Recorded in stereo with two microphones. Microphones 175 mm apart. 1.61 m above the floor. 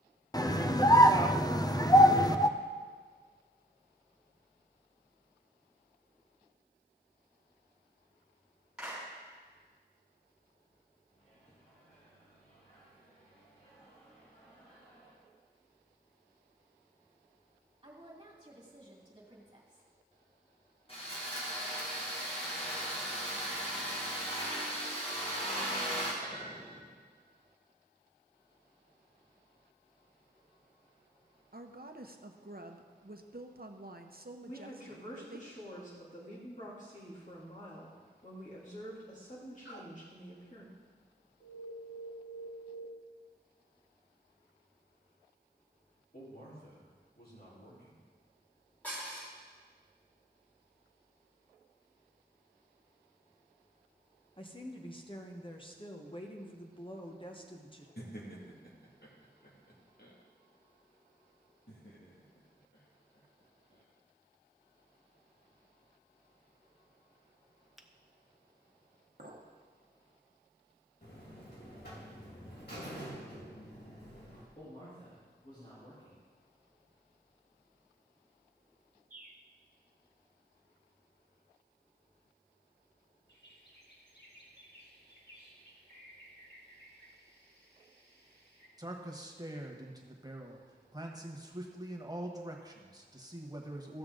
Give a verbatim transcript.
Our goddess of Grub was built on lines so majestic. We had traversed the shores of the Liebenbrock Sea for a mile when we observed a sudden change in the appearance. Old Martha was not working. I seem to be staring there still, waiting for the blow destined to... Sarka stared into the barrel, glancing swiftly in all directions to see whether his order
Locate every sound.
0.3 s a scream: 20° left (ahead or behind), 0.6 m
8.8 s a clap: 5° right (ahead or behind), 5 m
11.1 s a microwave: 35° left (ahead or behind), 2.5 m
17.8 s a woman speaking: 25° right (ahead or behind), 2 m
20.9 s sawing: 30° left (ahead or behind), 2 m
26.2 s a clink: 20° left (ahead or behind), 5 m
31.5 s a woman speaking: 55° right (ahead or behind), 0.8 m
34.5 s a woman speaking: 45° left (ahead or behind), 3.5 m
39.6 s a woman speaking: 85° left, 1.7 m
41.4 s an alarm: 45° left (ahead or behind), 2 m
46.1 s a man speaking: 60° left (ahead or behind), 4 m
48.8 s dishes clattering: 10° left (ahead or behind), 4 m
54.4 s a woman speaking: 30° left (ahead or behind), 1.2 m
58.0 s laughter: 60° left (ahead or behind), 2.5 m
61.7 s laughter: 75° left (ahead or behind), 2.0 m
67.8 s a finger snap: centre (ahead or behind), 0.7 m
69.2 s a clink: 55° right (ahead or behind), 1.1 m
71.0 s a buzzer: 65° left (ahead or behind), 3 m
74.5 s a man speaking: 40° left (ahead or behind), 3.5 m
79.1 s a bird: 45° right (ahead or behind), 1.0 m
83.3 s a bird: 70° left (ahead or behind), 1.8 m
88.8 s a man speaking: 20° right (ahead or behind), 1.3 m